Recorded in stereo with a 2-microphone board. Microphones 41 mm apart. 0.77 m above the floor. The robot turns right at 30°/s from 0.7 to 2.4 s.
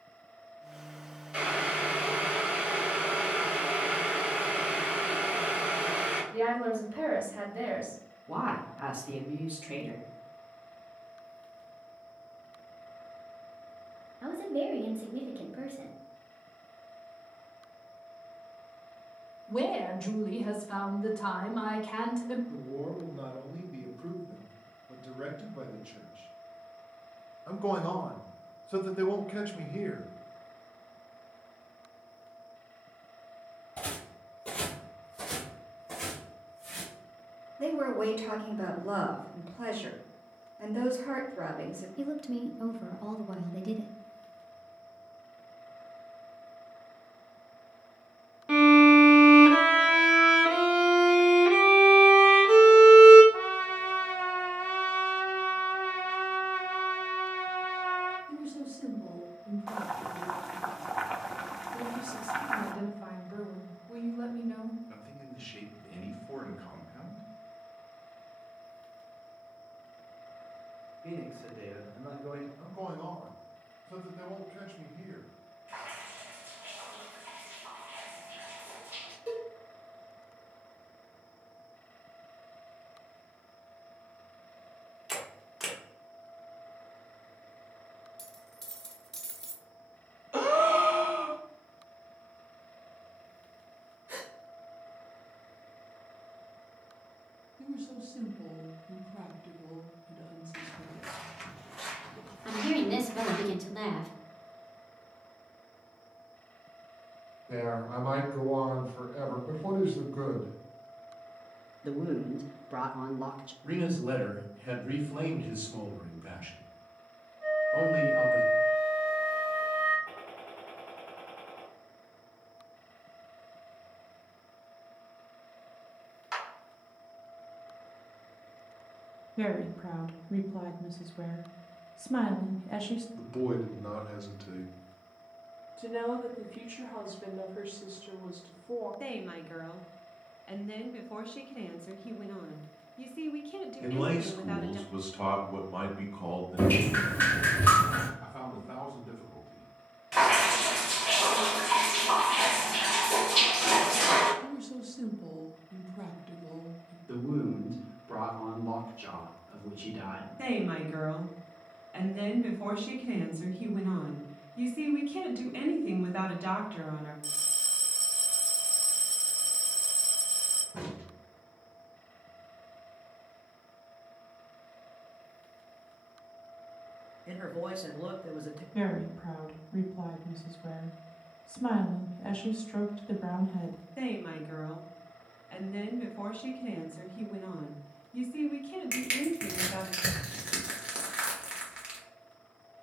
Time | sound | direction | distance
1.3 | boiling | 160° right | 2.5 m
6.3 | a woman speaking | 55° right (ahead or behind) | 1.6 m
8.3 | a woman speaking | 40° right (ahead or behind) | 1.4 m
14.2 | a woman speaking | 55° right (ahead or behind) | 0.9 m
19.5 | a woman speaking | 25° left (ahead or behind) | 0.9 m
22.5 | a man speaking | 25° right (ahead or behind) | 0.9 m
27.5 | a man speaking | 40° left (ahead or behind) | 0.8 m
33.8 | footsteps | 35° left (ahead or behind) | 1.0 m
37.6 | a woman speaking | 75° right (ahead or behind) | 1.3 m
42.0 | a woman speaking | centre (ahead or behind) | 0.6 m
48.5 | a violin | 30° right (ahead or behind) | 0.8 m
53.3 | a trumpet | 65° left (ahead or behind) | 0.8 m
58.3 | a woman speaking | 55° right (ahead or behind) | 1.6 m
59.7 | boiling | 5° right (ahead or behind) | 0.5 m
61.7 | a woman speaking | 30° right (ahead or behind) | 1.9 m
64.9 | a man speaking | 10° left (ahead or behind) | 1.1 m
71.0 | a man speaking | 65° right (ahead or behind) | 1.2 m
72.6 | a man speaking | 50° right (ahead or behind) | 1.4 m
75.7 | dripping | 75° right (ahead or behind) | 2 m
79.3 | a cowbell | 50° right (ahead or behind) | 1.8 m
85.1 | a camera shutter | centre (ahead or behind) | 1.2 m
88.2 | a dropped coin | 10° left (ahead or behind) | 0.8 m
90.3 | a gasp | 65° right (ahead or behind) | 0.6 m
94.1 | a gasp | 65° right (ahead or behind) | 1.5 m
97.6 | a woman speaking | 35° right (ahead or behind) | 1.4 m
100.5 | footsteps | 5° right (ahead or behind) | 0.7 m
102.5 | a woman speaking | centre (ahead or behind) | 1.3 m
107.5 | a man speaking | 60° right (ahead or behind) | 2 m
111.8 | a man speaking | 30° right (ahead or behind) | 0.6 m
113.6 | a man speaking | 60° right (ahead or behind) | 1.8 m
117.4 | a flute | 10° right (ahead or behind) | 2.5 m
120.1 | a gunshot | 75° right (ahead or behind) | 2 m
126.3 | a clap | 10° right (ahead or behind) | 1.6 m
129.4 | a woman speaking | 15° left (ahead or behind) | 0.5 m
133.2 | a man speaking | 10° right (ahead or behind) | 1.2 m
135.8 | a woman speaking | 45° right (ahead or behind) | 1.8 m
139.0 | a woman speaking | 30° left (ahead or behind) | 0.6 m
143.8 | a man speaking | 20° right (ahead or behind) | 1.2 m
146.6 | dripping | 55° left (ahead or behind) | 0.6 m
148.2 | a man speaking | centre (ahead or behind) | 1.9 m
150.1 | dripping | centre (ahead or behind) | 1.5 m
154.4 | a woman speaking | 5° right (ahead or behind) | 0.7 m
157.1 | a man speaking | 70° right (ahead or behind) | 1.7 m
160.4 | a woman speaking | 50° right (ahead or behind) | 1.4 m
167.2 | a bell | 5° right (ahead or behind) | 1.0 m
170.7 | a crack | 50° right (ahead or behind) | 1.2 m
177.3 | a man speaking | 30° right (ahead or behind) | 0.7 m
178.7 | a woman speaking | 30° left (ahead or behind) | 1.0 m
184.0 | a woman speaking | 45° left (ahead or behind) | 0.9 m
188.9 | crushing | 30° right (ahead or behind) | 1.2 m